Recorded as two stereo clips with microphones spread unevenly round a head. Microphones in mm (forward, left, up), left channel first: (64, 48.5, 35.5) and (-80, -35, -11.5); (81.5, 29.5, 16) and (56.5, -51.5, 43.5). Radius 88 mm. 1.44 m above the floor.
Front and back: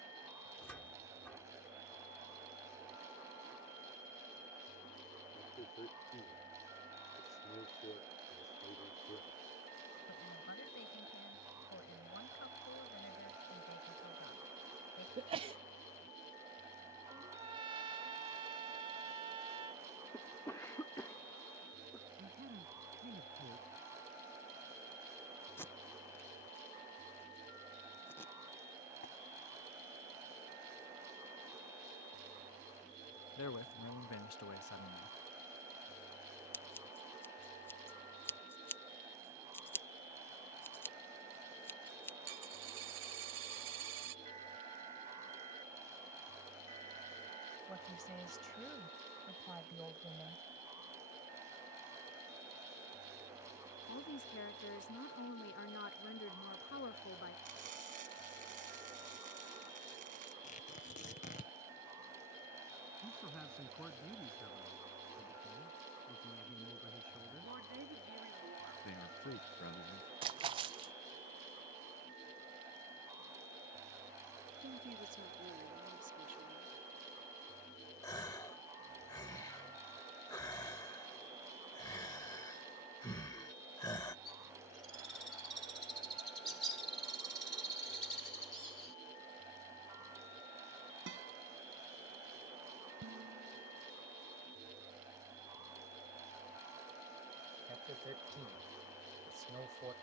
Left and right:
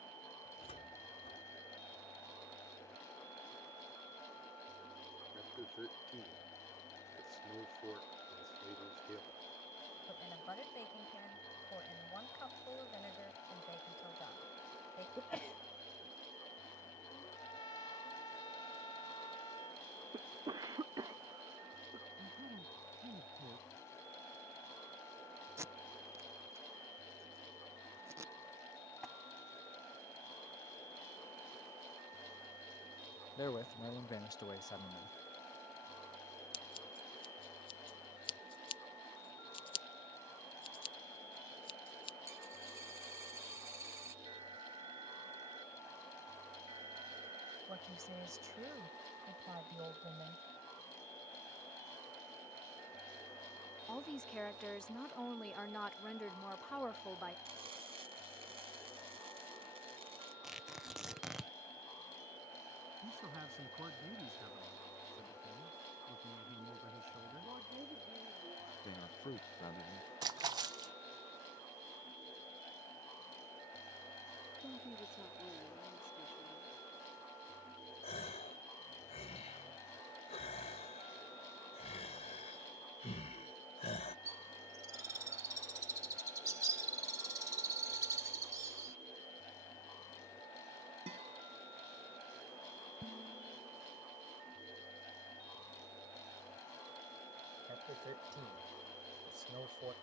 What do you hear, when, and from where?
0.5 s a cupboard door: 110° left
5.3 s a man speaking: 20° right
10.1 s a woman speaking: 10° left
15.2 s a sneeze: 155° left
17.1 s a trumpet: 145° left
20.1 s a cough: 55° right
22.2 s a man speaking: 110° right
25.6 s tape being pulled: 50° right
29.0 s tapping: 15° right
33.4 s a man speaking: 25° left
36.5 s scissors: 75° left
42.3 s a dropped coin: 140° right
44.2 s an alarm: 95° right
47.7 s a woman speaking: 55° right
53.9 s a woman speaking: straight ahead
57.5 s frying: 100° right
60.4 s tearing paper: 20° right
63.0 s a man speaking: 55° right
67.4 s a woman speaking: 165° right
68.8 s a man speaking: 55° left
70.2 s a splash: 80° right
74.6 s a woman speaking: 170° left
78.0 s a gasp: 95° left
84.2 s a bird: 55° right
91.1 s a guitar: 130° right
93.0 s dishes clattering: 145° right
97.7 s a man speaking: 75° right